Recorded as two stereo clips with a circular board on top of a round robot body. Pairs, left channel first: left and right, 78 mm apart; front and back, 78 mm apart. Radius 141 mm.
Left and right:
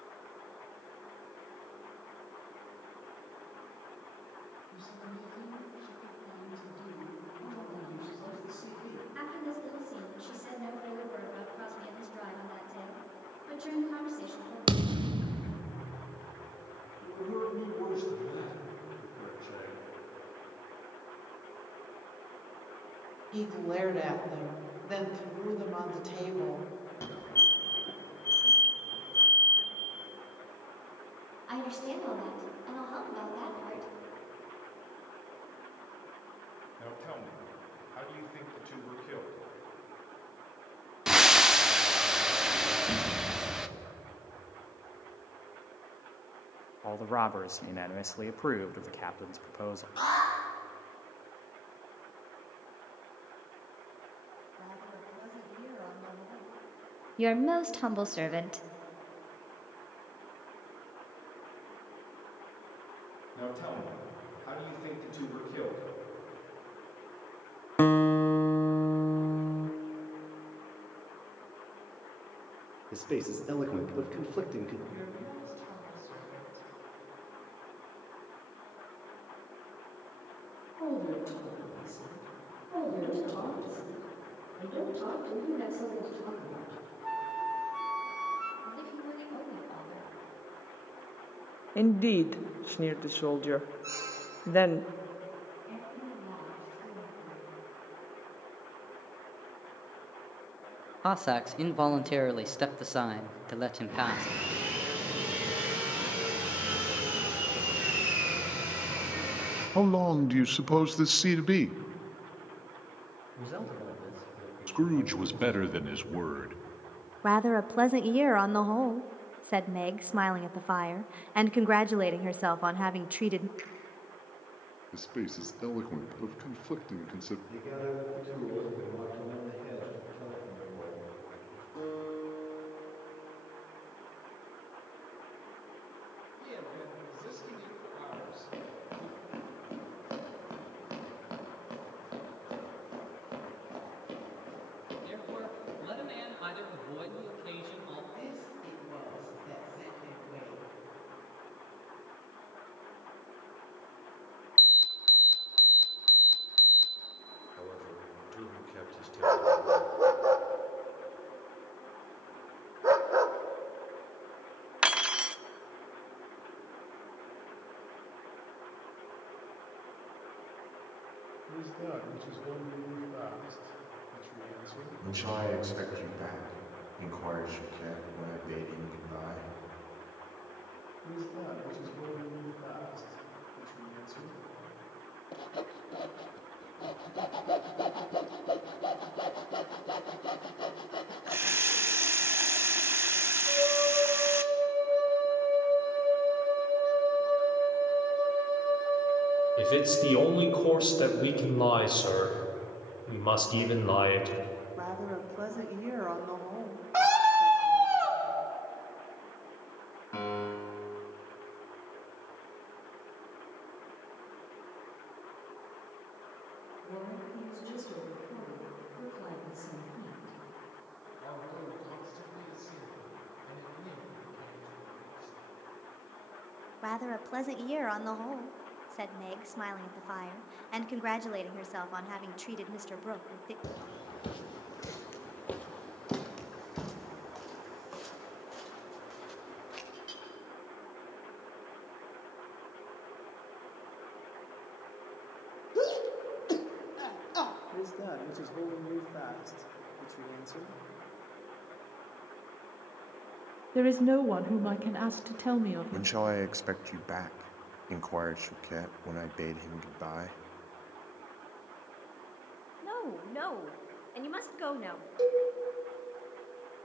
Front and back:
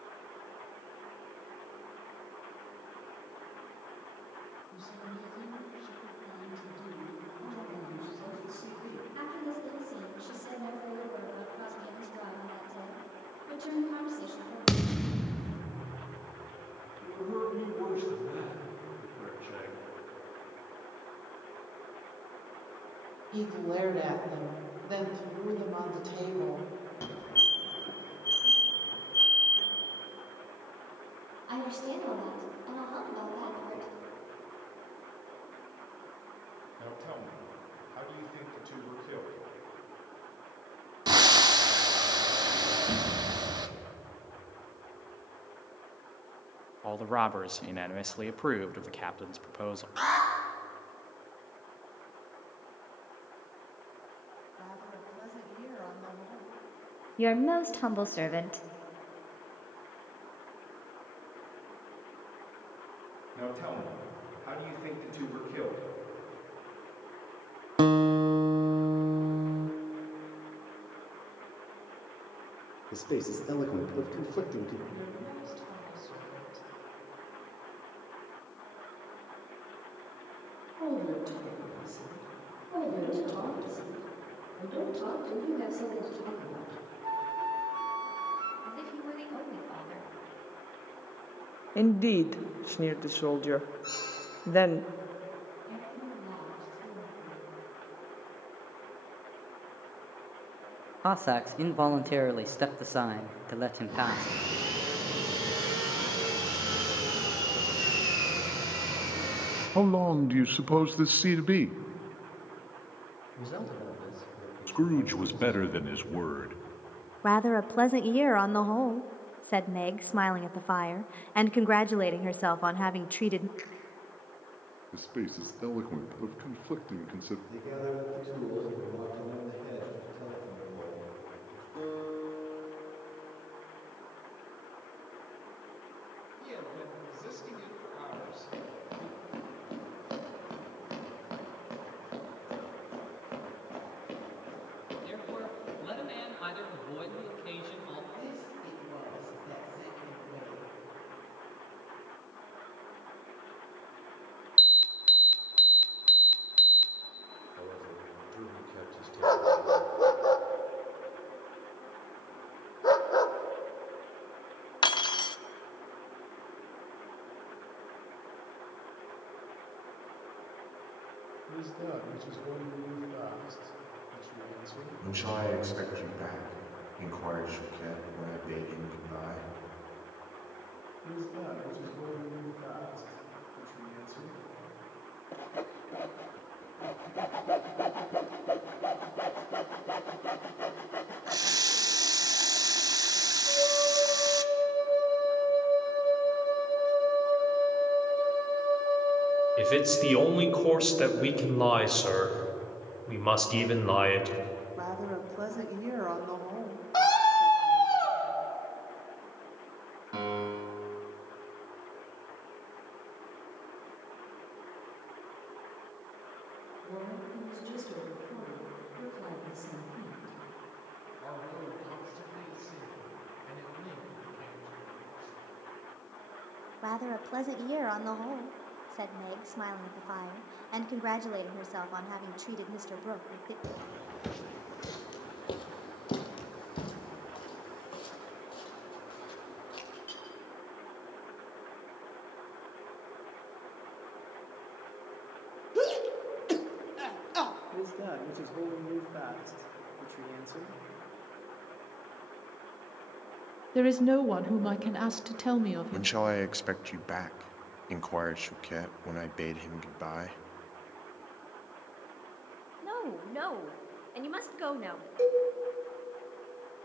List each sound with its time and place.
4.7 s a woman speaking: 105° left, 5.5 m; by 8.4 s 100° left, 10 m
7.4 s a man speaking: 135° left, 6 m
9.2 s a woman speaking: 170° right, 9 m
14.7 s a thud: 85° right, 0.9 m
17.0 s a man speaking: 115° left, 6 m
23.3 s a woman speaking: 170° right, 4 m
27.0 s a fire alarm: 45° left, 3.5 m
31.5 s a woman speaking: 175° right, 9 m
36.8 s a man speaking: 165° left, 3.5 m
41.1 s breathing: 175° right, 1.5 m
46.8 s a man speaking: 80° left, 0.9 m
50.0 s an alarm: 95° left, 9 m
54.6 s a woman speaking: 95° right, 5.5 m
57.2 s a woman speaking: 25° right, 0.8 m
63.4 s a man speaking: 130° left, 7 m
67.8 s a guitar: 155° left, 0.8 m
72.9 s a man speaking: 15° right, 1.9 m
74.9 s a woman speaking: 150° right, 4 m
80.8 s a woman speaking: 145° left, 7 m
82.7 s a woman speaking: 150° right, 7 m
87.0 s a flute: 175° right, 2.5 m
88.6 s a woman speaking: 90° left, 5 m
91.8 s a woman speaking: 45° left, 0.8 m
93.8 s a squeak: 35° right, 0.8 m
95.7 s a woman speaking: 155° right, 8.5 m
101.0 s a man speaking: 165° right, 0.8 m
103.9 s sawing: 160° right, 7 m
109.8 s a man speaking: 175° right, 0.6 m
113.4 s a man speaking: 25° right, 3 m
114.7 s a man speaking: 30° right, 1.1 m
117.2 s a woman speaking: 40° right, 0.7 m
123.6 s a finger snap: 50° right, 5.5 m
124.9 s a man speaking: 150° left, 1.3 m
127.5 s a man speaking: 155° right, 9 m
131.8 s a guitar: 130° left, 7.5 m
136.4 s a woman speaking: 90° right, 5 m
138.1 s running footsteps: 160° right, 5 m; by 145.8 s 105° right, 7 m
145.0 s a man speaking: 80° right, 6 m
148.2 s a woman speaking: 175° right, 7.5 m
154.6 s an alarm: 110° left, 1.4 m
157.6 s a man speaking: 175° right, 3 m
159.2 s a dog barking: 35° right, 1.0 m
164.8 s cutlery clinking: 15° right, 0.7 m
171.5 s a man speaking: 160° right, 3 m
175.0 s a man speaking: 125° right, 6.5 m
181.0 s a man speaking: 125° left, 5 m
185.3 s sawing: 65° left, 0.6 m
191.3 s a running tap: 150° right, 0.9 m
193.4 s a flute: 170° right, 9 m
199.6 s a man speaking: 85° left, 3 m
204.8 s a woman speaking: 140° right, 1.8 m
206.9 s a scream: 30° right, 4.5 m
210.1 s a piano: 145° left, 3.5 m
216.8 s a woman speaking: 140° left, 8.5 m
221.2 s a man speaking: 110° left, 7 m
226.8 s a woman speaking: straight behind, 1.2 m
233.6 s footsteps: 135° left, 0.7 m; by 239.8 s 5° right, 3 m
239.9 s a clink: 65° right, 4.5 m
245.8 s a shout: 95° left, 1.7 m
247.7 s a man speaking: 130° left, 1.6 m
253.8 s a woman speaking: 105° right, 1.3 m
255.9 s a man speaking: 85° right, 0.7 m
262.8 s a woman speaking: 135° left, 1.3 m
265.2 s a cowbell: 120° right, 2 m